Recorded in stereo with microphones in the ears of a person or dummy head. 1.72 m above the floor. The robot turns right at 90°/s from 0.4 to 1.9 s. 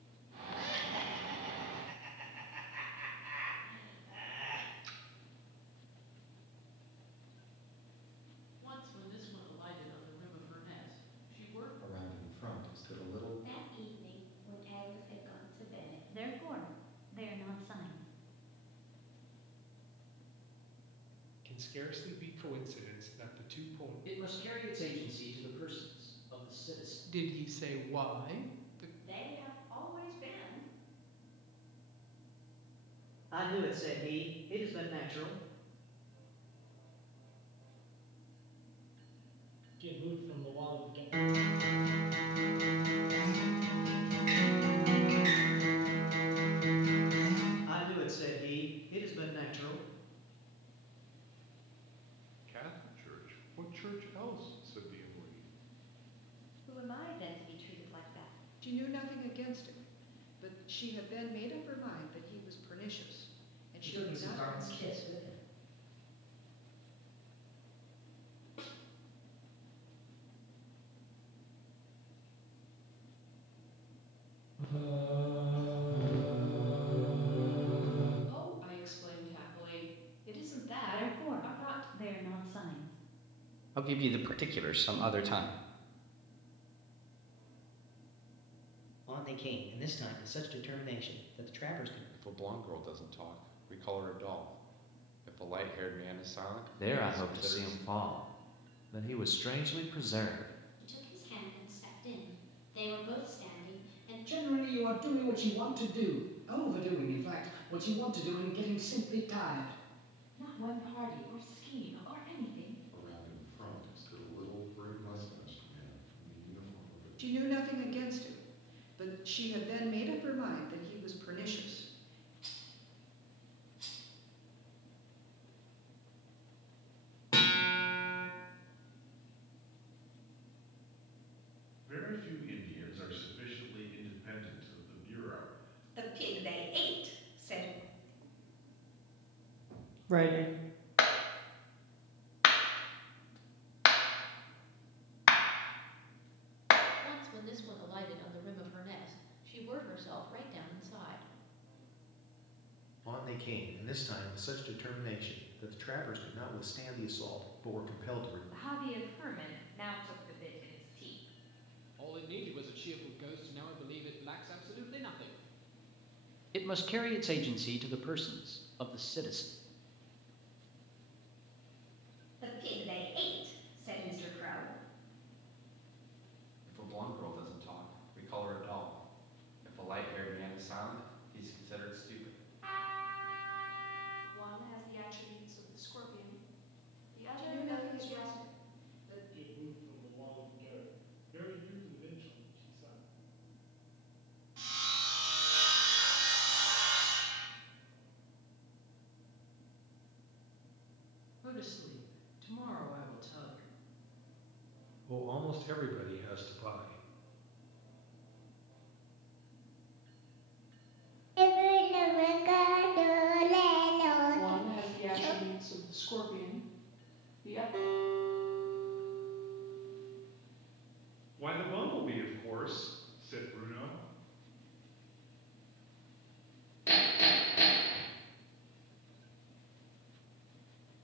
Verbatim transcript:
Once, when this one alighted on the rim of her nest, she whirred around in front and stood a little. That evening, when Agnes had gone to bed. Therefore, they are not signs. Can scarcely be coincidence that the two poems. It must carry its agency to the persons of the citizen. Did he say why? The... They have always been. I knew it, said he. It is but natural. Get moved from the wall of the I knew it, said he. It is but natural. Catholic Church? What church else? Said the young lady. Who am I, then, to be treated like that? She knew nothing against him, but she had then made up her mind that he was pernicious, and she would not kiss with him. Oh, I exclaimed happily. It isn't that. Therefore, I brought... They are not signs. I'll give you the particulars some other time. On they came, and this time with such determination that the trappers could... If a blonde girl doesn't talk, we call her a doll. If a light-haired man is silent... There I hoped to see him fall, but he was strangely preserved. He took his hand and stepped in. They were both standing, and... Generally you are doing what you want to do. Overdoing, in fact, what you want to do and getting simply tired. Not one party, or scheme, or anything. Around in front stood a little, gray-mustached man in the uniform of a... She knew nothing against him, but she had then made up her mind that he was pernicious. Very few Indians are sufficiently independent of the Bureau. The pig they ate, said... Writing. Once, when this one alighted on the rim of her nest, she whirred herself right down inside. On they came, and this time with such determination that the trappers could not withstand the assault, but were compelled to... Re- the hobby of Herman now took the bit in its teeth. All it needed was a cheerful ghost, and now I believe it lacks absolutely nothing. It must carry its agency to the persons of the citizen. The pig they ate, said Mister Crow. If a blonde girl doesn't talk, we call her a doll. If a light-haired man is silent, he's considered stupid. One has the attributes of the scorpion, the other knew nothing against him. Get moved from the wall of the garret. Very few conventional, she sighed. Go to sleep. Tomorrow I will tell you. Oh, almost everybody has to buy. One has the attributes of the scorpion, the other... Why, the bumblebee, of course, said Bruno.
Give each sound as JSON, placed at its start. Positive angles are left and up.
{"t": 0.5, "sound": "laughter", "azimuth_deg": -140, "distance_m": 3.0}
{"t": 4.8, "sound": "a splash", "side_deg": -65, "distance_m": 0.6}
{"t": 8.6, "sound": "a woman speaking", "side_deg": 75, "distance_m": 1.5}
{"t": 11.8, "sound": "a man speaking", "side_deg": 30, "distance_m": 2.0}
{"t": 13.4, "sound": "a woman speaking", "side_deg": 50, "distance_m": 2.5}
{"t": 16.1, "sound": "a woman speaking", "side_deg": -10, "distance_m": 0.8}
{"t": 21.4, "sound": "a man speaking", "side_deg": -40, "distance_m": 1.1}
{"t": 24.1, "sound": "a man speaking", "side_deg": 50, "distance_m": 1.5}
{"t": 27.1, "sound": "a woman speaking", "side_deg": -65, "distance_m": 0.8}
{"t": 29.0, "sound": "a woman speaking", "side_deg": -25, "distance_m": 2.5}
{"t": 33.3, "sound": "a man speaking", "side_deg": -10, "distance_m": 2.0}
{"t": 39.8, "sound": "a man speaking", "side_deg": -65, "distance_m": 1.6}
{"t": 41.1, "sound": "a guitar", "side_deg": -45, "distance_m": 2.5}
{"t": 47.7, "sound": "a man speaking", "side_deg": 80, "distance_m": 1.3}
{"t": 52.5, "sound": "a man speaking", "side_deg": -50, "distance_m": 0.8}
{"t": 56.7, "sound": "a woman speaking", "side_deg": 30, "distance_m": 0.7}
{"t": 58.6, "sound": "a woman speaking", "side_deg": 55, "distance_m": 0.8}
{"t": 63.8, "sound": "a man speaking", "side_deg": 50, "distance_m": 3.0}
{"t": 68.6, "sound": "a snare drum", "side_deg": 30, "distance_m": 0.7}
{"t": 74.6, "sound": "singing", "side_deg": 10, "distance_m": 0.7}
{"t": 78.3, "sound": "a woman speaking", "side_deg": 35, "distance_m": 2.0}
{"t": 80.9, "sound": "a woman speaking", "side_deg": 5, "distance_m": 0.6}
{"t": 83.8, "sound": "a man speaking", "side_deg": -25, "distance_m": 0.6}
{"t": 89.1, "sound": "a man speaking", "side_deg": 40, "distance_m": 0.9}
{"t": 92.1, "sound": "a man speaking", "side_deg": -25, "distance_m": 0.7}
{"t": 96.8, "sound": "a man speaking", "side_deg": 20, "distance_m": 0.6}
{"t": 100.8, "sound": "a woman speaking", "side_deg": 75, "distance_m": 1.6}
{"t": 104.3, "sound": "a man speaking", "side_deg": -85, "distance_m": 1.5}
{"t": 110.4, "sound": "a woman speaking", "side_deg": 50, "distance_m": 2.5}
{"t": 112.9, "sound": "a man speaking", "side_deg": 35, "distance_m": 2.0}
{"t": 117.2, "sound": "a woman speaking", "side_deg": -70, "distance_m": 1.3}
{"t": 122.4, "sound": "a rattle", "side_deg": -5, "distance_m": 3.0}
{"t": 127.3, "sound": "a guitar", "side_deg": 20, "distance_m": 1.8}
{"t": 131.9, "sound": "a man speaking", "side_deg": 0, "distance_m": 2.0}
{"t": 136.0, "sound": "a woman speaking", "side_deg": -10, "distance_m": 3.0}
{"t": 137.8, "sound": "writing", "side_deg": -60, "distance_m": 0.5}
{"t": 141.0, "sound": "a clap", "side_deg": 65, "distance_m": 0.6}
{"t": 147.0, "sound": "a woman speaking", "side_deg": -25, "distance_m": 1.5}
{"t": 153.1, "sound": "a man speaking", "side_deg": 25, "distance_m": 0.7}
{"t": 158.5, "sound": "a woman speaking", "side_deg": 5, "distance_m": 0.8}
{"t": 162.0, "sound": "a man speaking", "side_deg": -30, "distance_m": 0.7}
{"t": 166.5, "sound": "a man speaking", "side_deg": 0, "distance_m": 0.5}
{"t": 172.4, "sound": "a woman speaking", "side_deg": -20, "distance_m": 1.5}
{"t": 176.7, "sound": "a man speaking", "side_deg": -15, "distance_m": 2.5}
{"t": 182.6, "sound": "a trumpet", "side_deg": 0, "distance_m": 1.7}
{"t": 184.3, "sound": "a woman speaking", "side_deg": 70, "distance_m": 1.1}
{"t": 187.4, "sound": "a woman speaking", "side_deg": -20, "distance_m": 3.0}
{"t": 189.3, "sound": "a man speaking", "side_deg": -20, "distance_m": 1.8}
{"t": 194.6, "sound": "sawing", "side_deg": -20, "distance_m": 0.6}
{"t": 201.4, "sound": "a woman speaking", "side_deg": 70, "distance_m": 1.5}
{"t": 205.1, "sound": "a man speaking", "side_deg": -35, "distance_m": 0.7}
{"t": 211.4, "sound": "singing", "side_deg": -35, "distance_m": 0.6}
{"t": 214.3, "sound": "a woman speaking", "side_deg": 20, "distance_m": 1.0}
{"t": 217.7, "sound": "a guitar", "side_deg": -15, "distance_m": 1.7}
{"t": 221.4, "sound": "a man speaking", "side_deg": -5, "distance_m": 2.0}
{"t": 226.9, "sound": "hammering", "side_deg": 15, "distance_m": 1.8}